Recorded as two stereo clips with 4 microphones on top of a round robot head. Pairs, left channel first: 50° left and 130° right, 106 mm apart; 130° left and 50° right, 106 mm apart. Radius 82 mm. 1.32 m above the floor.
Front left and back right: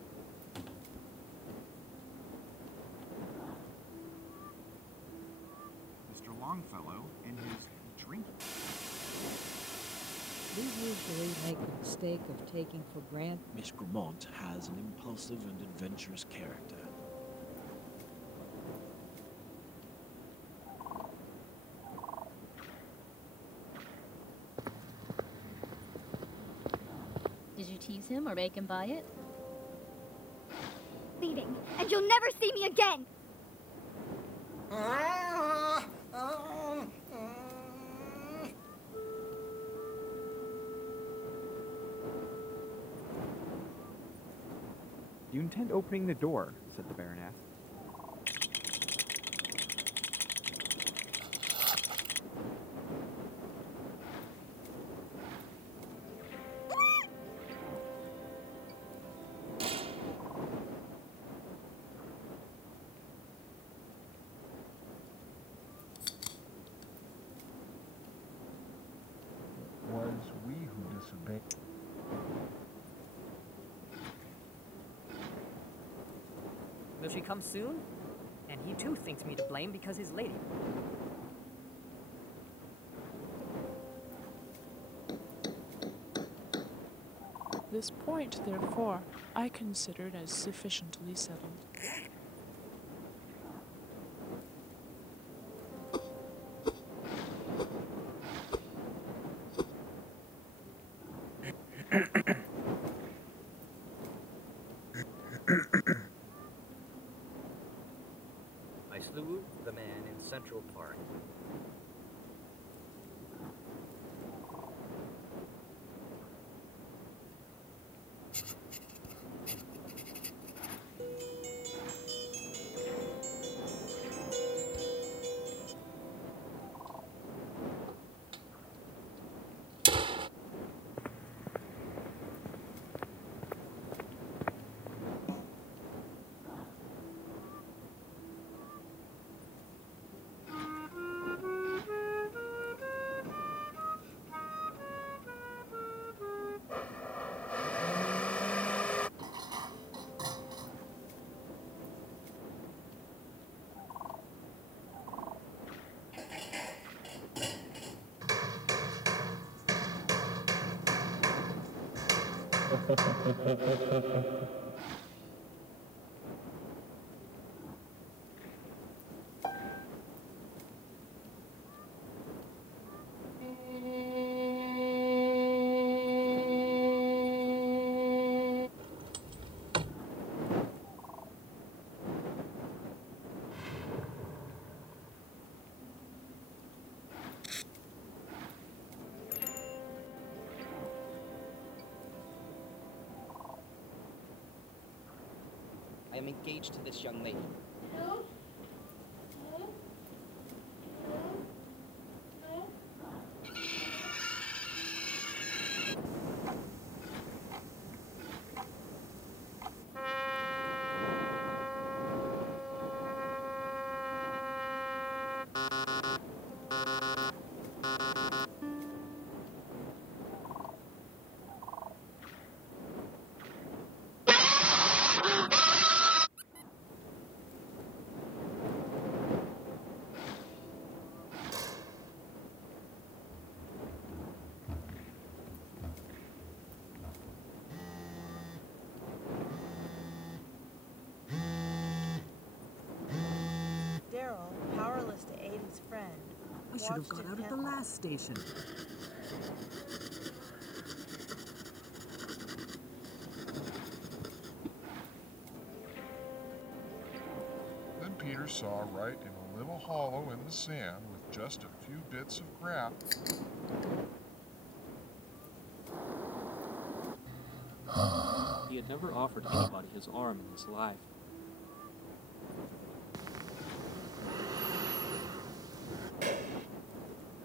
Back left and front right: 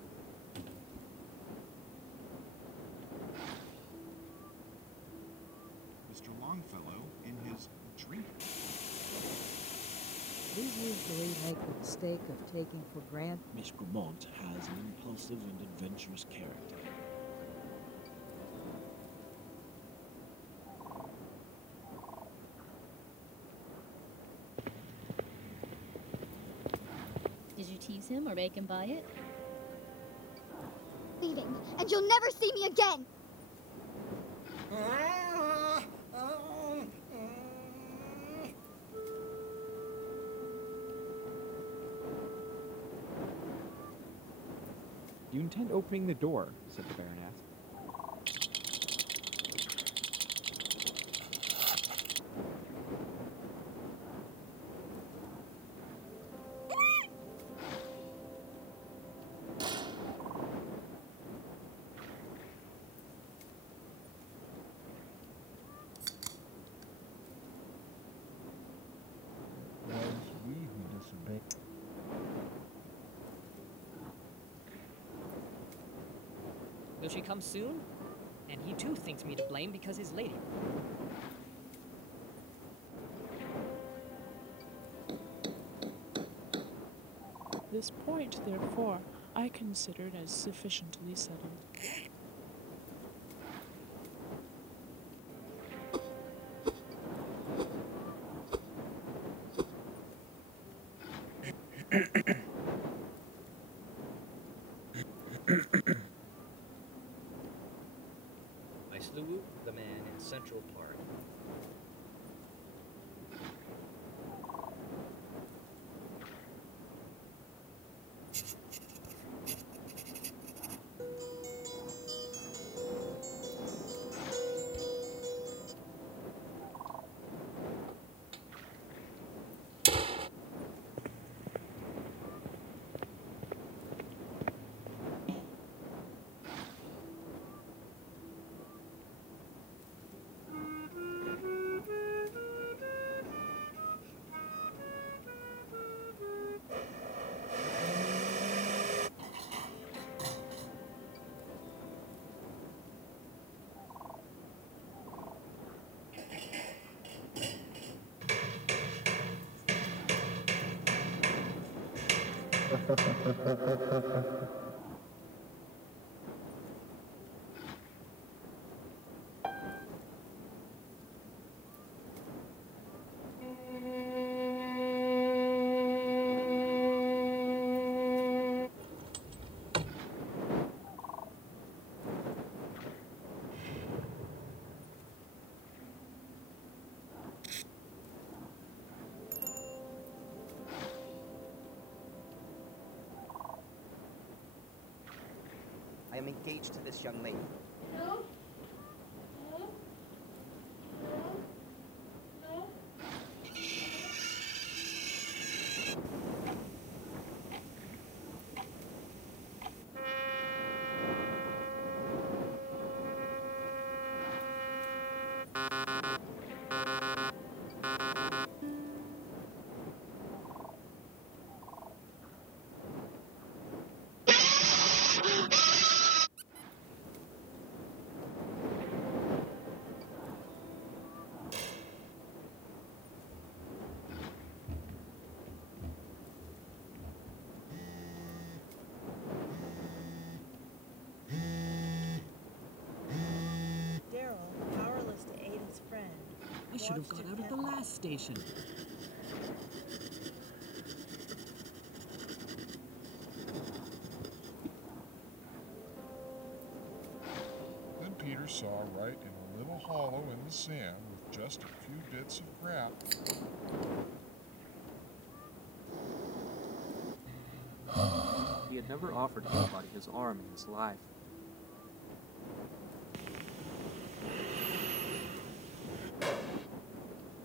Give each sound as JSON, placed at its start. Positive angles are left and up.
{"t": 0.6, "sound": "a cupboard door", "azimuth_deg": -40}
{"t": 6.1, "sound": "a man speaking", "azimuth_deg": -60}
{"t": 8.4, "sound": "a hiss", "azimuth_deg": 140}
{"t": 10.5, "sound": "a man speaking", "azimuth_deg": -165}
{"t": 13.5, "sound": "a man speaking", "azimuth_deg": -40}
{"t": 24.6, "sound": "footsteps", "azimuth_deg": -75}
{"t": 27.6, "sound": "a woman speaking", "azimuth_deg": -30}
{"t": 31.2, "sound": "a shout", "azimuth_deg": 115}
{"t": 34.7, "sound": "crying", "azimuth_deg": -40}
{"t": 38.9, "sound": "a flute", "azimuth_deg": 0}
{"t": 45.3, "sound": "a man speaking", "azimuth_deg": -25}
{"t": 48.3, "sound": "a rattle", "azimuth_deg": -20}
{"t": 51.2, "sound": "a zipper", "azimuth_deg": -85}
{"t": 56.7, "sound": "a baby crying", "azimuth_deg": -5}
{"t": 59.6, "sound": "a gunshot", "azimuth_deg": -100}
{"t": 66.0, "sound": "a crack", "azimuth_deg": 10}
{"t": 69.6, "sound": "a man speaking", "azimuth_deg": -35}
{"t": 71.5, "sound": "a clink", "azimuth_deg": 70}
{"t": 77.0, "sound": "a man speaking", "azimuth_deg": -25}
{"t": 79.4, "sound": "a cowbell", "azimuth_deg": -5}
{"t": 85.1, "sound": "a thud", "azimuth_deg": -5}
{"t": 87.7, "sound": "a woman speaking", "azimuth_deg": -40}
{"t": 91.7, "sound": "a zipper", "azimuth_deg": -20}
{"t": 95.9, "sound": "a whoosh", "azimuth_deg": 0}
{"t": 101.4, "sound": "throat clearing", "azimuth_deg": -55}
{"t": 104.9, "sound": "throat clearing", "azimuth_deg": -15}
{"t": 108.9, "sound": "a man speaking", "azimuth_deg": -60}
{"t": 118.3, "sound": "writing", "azimuth_deg": -30}
{"t": 121.0, "sound": "a guitar", "azimuth_deg": -110}
{"t": 124.7, "sound": "a door slam", "azimuth_deg": -90}
{"t": 131.0, "sound": "footsteps", "azimuth_deg": -30}
{"t": 135.3, "sound": "a snare drum", "azimuth_deg": -15}
{"t": 140.5, "sound": "a flute", "azimuth_deg": -50}
{"t": 146.7, "sound": "a blender", "azimuth_deg": -30}
{"t": 149.2, "sound": "dishes clattering", "azimuth_deg": -80}
{"t": 156.1, "sound": "dishes clattering", "azimuth_deg": -40}
{"t": 158.2, "sound": "hammering", "azimuth_deg": -75}
{"t": 162.7, "sound": "laughter", "azimuth_deg": -105}
{"t": 169.4, "sound": "a piano", "azimuth_deg": 25}
{"t": 173.4, "sound": "a violin", "azimuth_deg": -160}
{"t": 178.8, "sound": "a sliding door", "azimuth_deg": -90}
{"t": 183.5, "sound": "a whoosh", "azimuth_deg": -45}
{"t": 187.4, "sound": "tape being pulled", "azimuth_deg": -40}
{"t": 189.3, "sound": "a bicycle bell", "azimuth_deg": 15}
{"t": 196.1, "sound": "a man speaking", "azimuth_deg": 15}
{"t": 197.8, "sound": "a child speaking", "azimuth_deg": 90}
{"t": 203.4, "sound": "cutlery clinking", "azimuth_deg": -30}
{"t": 206.1, "sound": "ticking", "azimuth_deg": -70}
{"t": 209.9, "sound": "a trumpet", "azimuth_deg": -45}
{"t": 215.6, "sound": "an alarm clock", "azimuth_deg": 20}
{"t": 218.6, "sound": "a guitar", "azimuth_deg": -50}
{"t": 224.3, "sound": "a scream", "azimuth_deg": -55}
{"t": 226.4, "sound": "a squeak", "azimuth_deg": -55}
{"t": 231.5, "sound": "a gunshot", "azimuth_deg": -75}
{"t": 233.3, "sound": "running footsteps", "azimuth_deg": -30}
{"t": 237.7, "sound": "a phone buzzing", "azimuth_deg": -45}
{"t": 244.1, "sound": "a woman speaking", "azimuth_deg": -50}
{"t": 246.7, "sound": "a man speaking", "azimuth_deg": -15}
{"t": 248.3, "sound": "writing", "azimuth_deg": -40}
{"t": 254.6, "sound": "a whoosh", "azimuth_deg": -50}
{"t": 258.0, "sound": "a man speaking", "azimuth_deg": -35}
{"t": 263.0, "sound": "a crack", "azimuth_deg": -10}
{"t": 265.9, "sound": "a bird", "azimuth_deg": -55}
{"t": 267.3, "sound": "breathing", "azimuth_deg": -80}
{"t": 268.7, "sound": "a man speaking", "azimuth_deg": 10}
{"t": 273.1, "sound": "breathing", "azimuth_deg": -75}
{"t": 276.2, "sound": "a gunshot", "azimuth_deg": -135}